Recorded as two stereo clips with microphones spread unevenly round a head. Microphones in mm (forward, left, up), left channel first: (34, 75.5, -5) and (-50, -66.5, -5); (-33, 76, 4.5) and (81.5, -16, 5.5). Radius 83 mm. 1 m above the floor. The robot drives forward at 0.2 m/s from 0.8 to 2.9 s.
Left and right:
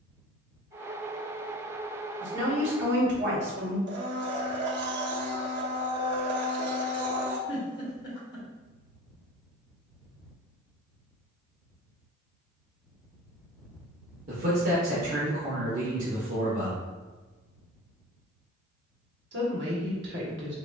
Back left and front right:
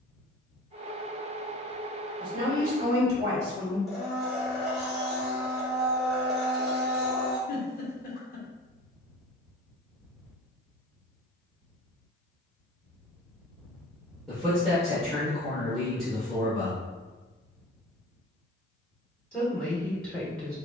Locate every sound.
2.2 s a woman speaking: 100° right, 1.9 m; by 3.8 s 105° right, 1.9 m
3.9 s a blender: 130° right, 0.9 m
7.5 s a giggle: 125° left, 1.4 m
14.3 s a man speaking: 130° right, 1.2 m
19.3 s a woman speaking: 135° right, 1.5 m